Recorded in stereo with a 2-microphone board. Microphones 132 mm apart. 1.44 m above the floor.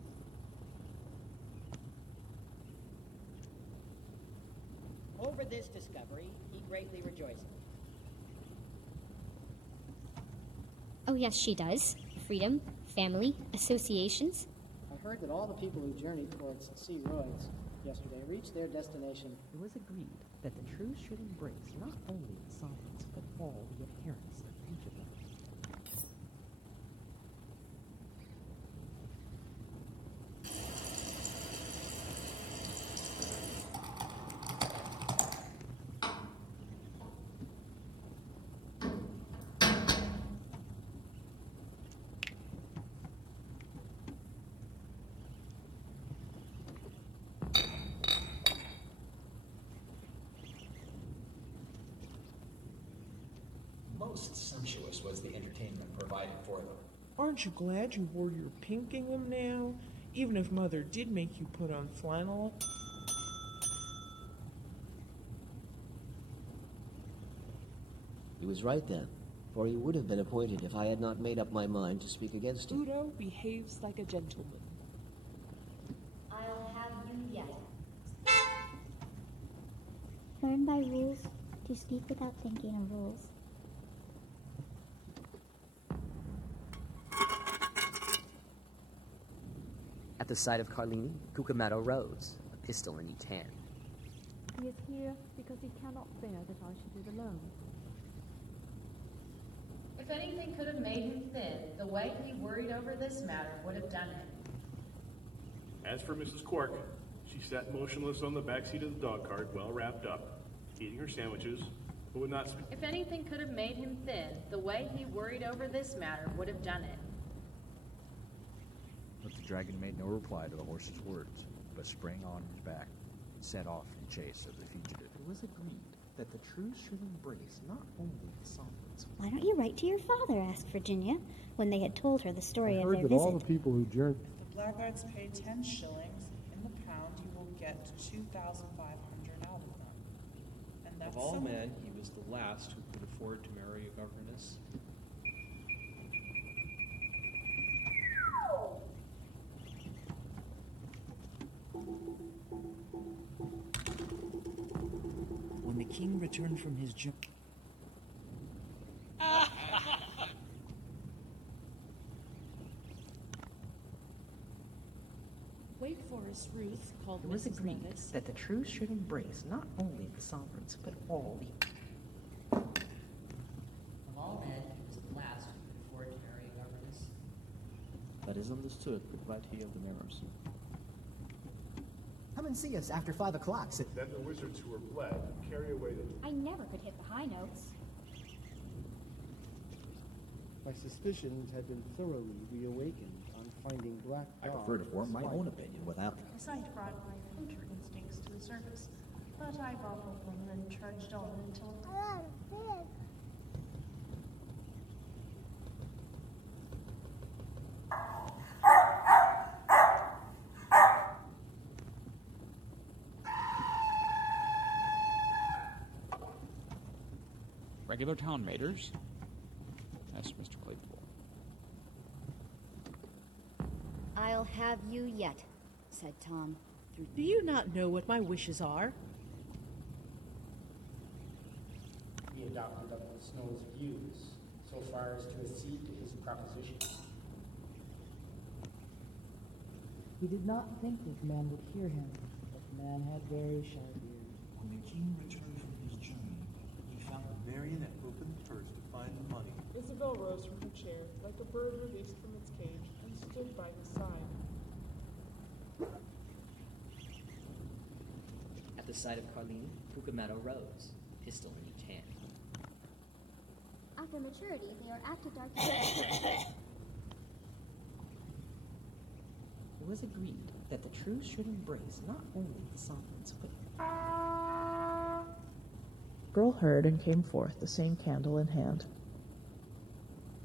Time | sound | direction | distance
5.2 | a man speaking | 65° left (ahead or behind) | 2.5 m
11.1 | a woman speaking | 50° right (ahead or behind) | 0.6 m
14.9 | a man speaking | 40° left (ahead or behind) | 2.5 m
19.5 | a man speaking | centre (ahead or behind) | 0.8 m
25.9 | cutlery clinking | 10° right (ahead or behind) | 0.7 m
30.4 | frying | 80° right | 8 m
33.7 | typing on a keyboard | 35° right (ahead or behind) | 4 m
36.0 | a door slam | 30° left (ahead or behind) | 1.1 m
42.2 | a finger snap | 5° left (ahead or behind) | 0.8 m
47.5 | breaking glass | 35° right (ahead or behind) | 3.5 m
53.9 | a man speaking | 50° right (ahead or behind) | 6 m
57.2 | a woman speaking | 70° right (ahead or behind) | 1.1 m
62.6 | a buzzer | centre (ahead or behind) | 8.5 m
68.4 | a man speaking | 40° right (ahead or behind) | 1.2 m
72.7 | a woman speaking | 55° right (ahead or behind) | 0.7 m
76.3 | a woman speaking | 55° right (ahead or behind) | 8.5 m
78.2 | a car horn | 55° right (ahead or behind) | 4 m
80.4 | a woman speaking | 50° left (ahead or behind) | 0.6 m
86.7 | dishes clattering | 20° right (ahead or behind) | 0.9 m
90.2 | a man speaking | 25° left (ahead or behind) | 0.5 m
94.6 | a woman speaking | 15° left (ahead or behind) | 1.1 m
100.0 | a woman speaking | 25° right (ahead or behind) | 8.5 m
105.8 | a man speaking | 15° right (ahead or behind) | 4 m
112.7 | a woman speaking | 5° right (ahead or behind) | 4 m
119.2 | a man speaking | 25° left (ahead or behind) | 0.6 m
125.2 | a man speaking | 30° left (ahead or behind) | 1.7 m
129.2 | a woman speaking | 55° left (ahead or behind) | 0.8 m
132.7 | a man speaking | 20° left (ahead or behind) | 0.6 m
134.2 | a woman speaking | 85° left | 3 m
141.0 | a man speaking | 80° right | 2 m
145.2 | an alarm | 30° left (ahead or behind) | 7.5 m
151.7 | typing on a keyboard | 85° right | 5.5 m
155.6 | a man speaking | 70° right (ahead or behind) | 0.7 m
157.2 | a finger snap | 60° right (ahead or behind) | 1.2 m
159.2 | laughter | 55° left (ahead or behind) | 1.2 m
165.8 | a woman speaking | 60° right (ahead or behind) | 1.7 m
167.2 | a man speaking | 10° left (ahead or behind) | 2.5 m
171.6 | tapping | 25° right (ahead or behind) | 1.7 m
174.1 | a man speaking | 75° right (ahead or behind) | 9 m
178.3 | a man speaking | 50° right (ahead or behind) | 1.6 m
182.4 | a man speaking | 25° right (ahead or behind) | 1.8 m
183.9 | a man speaking | 10° right (ahead or behind) | 6.5 m
186.2 | a woman speaking | 45° right (ahead or behind) | 2.5 m
190.7 | a man speaking | 80° left | 1.1 m
194.4 | a man speaking | 55° left (ahead or behind) | 1.4 m
196.3 | a woman speaking | 5° left (ahead or behind) | 9 m
201.8 | a child speaking | 20° left (ahead or behind) | 0.6 m
203.5 | tapping | 35° right (ahead or behind) | 4 m
207.9 | a dog barking | 25° left (ahead or behind) | 2.5 m
213.2 | a scream | 25° right (ahead or behind) | 4 m
216.1 | tapping | 25° left (ahead or behind) | 8 m
217.9 | a man speaking | 45° right (ahead or behind) | 0.5 m
224.2 | a woman speaking | 70° right (ahead or behind) | 0.7 m
227.2 | a woman speaking | 75° right (ahead or behind) | 0.6 m
232.3 | a man speaking | 35° right (ahead or behind) | 9.5 m
236.8 | a bell | 50° right (ahead or behind) | 6.5 m
240.2 | a woman speaking | 75° left (ahead or behind) | 1.4 m
244.5 | a man speaking | 55° right (ahead or behind) | 8.5 m
247.3 | a man speaking | 30° right (ahead or behind) | 4.5 m
249.7 | a woman speaking | 45° left (ahead or behind) | 3 m
255.8 | a whoosh | 20° right (ahead or behind) | 1.0 m
258.8 | a man speaking | 80° right | 2.5 m
264.0 | a woman speaking | 30° left (ahead or behind) | 3 m
265.6 | a cough | 55° left (ahead or behind) | 0.5 m
269.8 | a man speaking | 45° right (ahead or behind) | 2.5 m
273.8 | a trumpet | 5° left (ahead or behind) | 4.5 m
276.3 | a woman speaking | 30° left (ahead or behind) | 0.5 m